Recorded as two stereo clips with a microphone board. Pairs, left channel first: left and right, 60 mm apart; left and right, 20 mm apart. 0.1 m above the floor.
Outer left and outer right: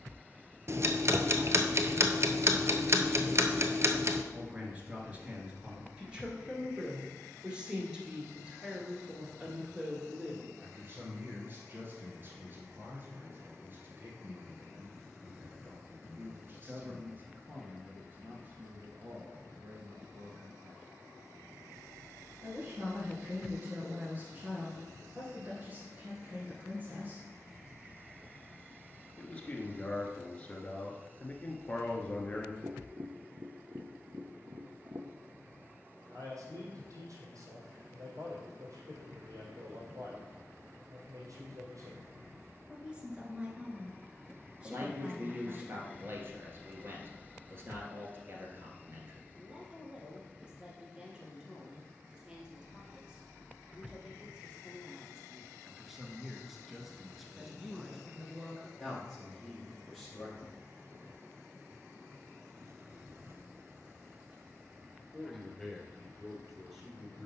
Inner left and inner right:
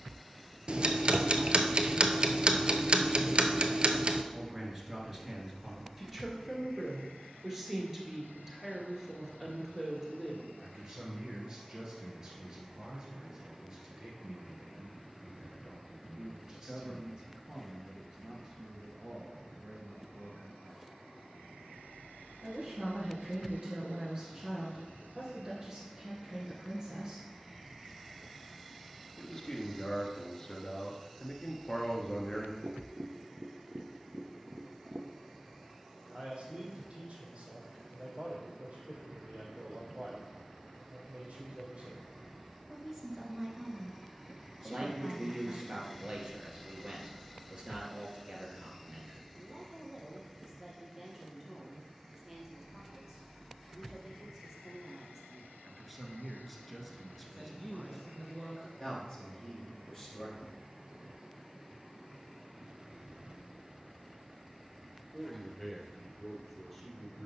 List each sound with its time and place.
0.7 s ticking: 55° right (ahead or behind), 0.6 m
4.3 s a man speaking: 20° right (ahead or behind), 1.6 m
6.0 s a woman speaking: 15° right (ahead or behind), 1.8 m
10.6 s a man speaking: 35° right (ahead or behind), 1.9 m
16.0 s a man speaking: 35° right (ahead or behind), 1.5 m
22.4 s a woman speaking: 30° right (ahead or behind), 2 m
29.2 s a man speaking: 25° left (ahead or behind), 1.1 m
32.6 s tapping: 55° right (ahead or behind), 1.0 m
36.1 s a man speaking: 70° right (ahead or behind), 3 m
42.7 s a woman speaking: 20° right (ahead or behind), 1.5 m
44.6 s a man speaking: 40° right (ahead or behind), 1.8 m
49.4 s a woman speaking: 15° right (ahead or behind), 2.5 m
55.6 s a man speaking: centre (ahead or behind), 1.2 m
57.2 s a man speaking: 5° right (ahead or behind), 1.2 m
58.8 s a man speaking: 5° left (ahead or behind), 3.5 m
65.1 s a man speaking: 5° right (ahead or behind), 1.9 m